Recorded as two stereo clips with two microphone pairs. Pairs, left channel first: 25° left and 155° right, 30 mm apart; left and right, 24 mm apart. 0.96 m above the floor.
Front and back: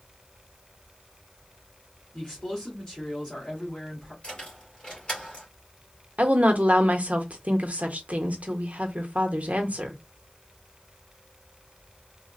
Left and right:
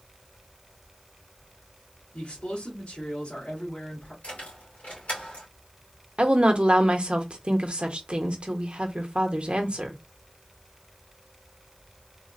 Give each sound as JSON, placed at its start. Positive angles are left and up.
{"t": 2.1, "sound": "a man speaking", "azimuth_deg": 85, "distance_m": 1.7}
{"t": 4.2, "sound": "keys jangling", "azimuth_deg": 80, "distance_m": 2.0}
{"t": 6.2, "sound": "a woman speaking", "azimuth_deg": -125, "distance_m": 0.7}